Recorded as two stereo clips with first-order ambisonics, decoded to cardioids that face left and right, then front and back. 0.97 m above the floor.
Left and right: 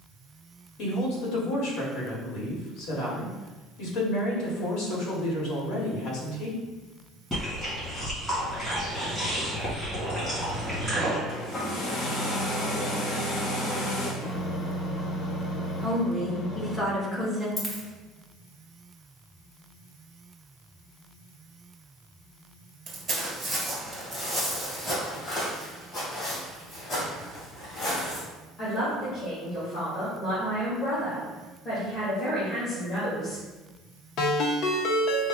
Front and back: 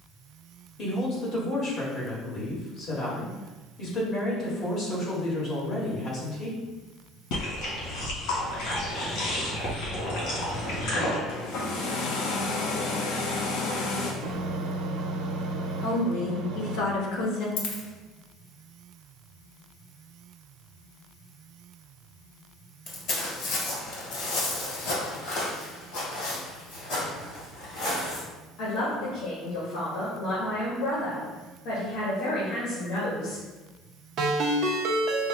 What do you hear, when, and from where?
0.8 s a woman speaking: 60° left, 1.6 m
7.3 s chewing: 10° left, 1.8 m
11.3 s a hair dryer: 30° left, 0.8 m
14.2 s a microwave: 155° left, 0.6 m
15.8 s a woman speaking: 15° left, 1.2 m
17.6 s a dropped coin: 10° left, 0.8 m
22.9 s footsteps: 40° right, 1.1 m; by 28.2 s 30° left, 4 m
28.6 s a man speaking: 25° left, 1.9 m
34.2 s a ringtone: 130° left, 0.7 m